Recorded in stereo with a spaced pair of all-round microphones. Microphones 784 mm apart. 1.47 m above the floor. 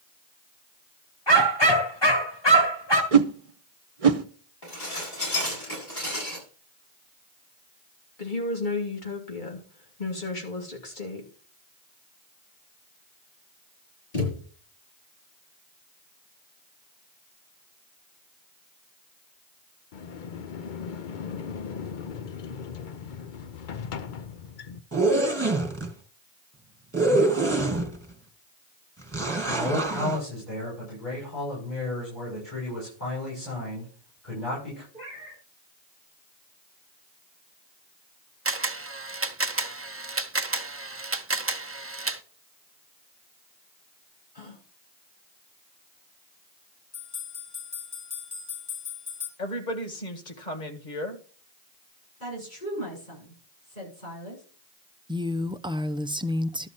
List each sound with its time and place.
1.3 s a dog barking: 30° left (ahead or behind), 2 m
3.1 s a whoosh: 45° right (ahead or behind), 0.9 m
4.6 s dishes clattering: 75° left (ahead or behind), 6.5 m
8.2 s a woman speaking: 85° left, 2.5 m
14.1 s a thud: 75° left (ahead or behind), 6 m
19.9 s a sliding door: 80° left, 0.9 m
24.9 s a zipper: 15° right (ahead or behind), 2.5 m
29.5 s a man speaking: 85° left, 6.5 m
34.9 s a cat meowing: 75° left (ahead or behind), 7 m
38.5 s a camera shutter: 20° right (ahead or behind), 0.7 m
44.4 s a gasp: 75° left (ahead or behind), 3 m
46.9 s a bell: 30° left (ahead or behind), 2.5 m
49.4 s a woman speaking: 65° left (ahead or behind), 2 m
52.2 s a woman speaking: 85° left, 8 m
55.1 s a woman speaking: 5° right (ahead or behind), 0.6 m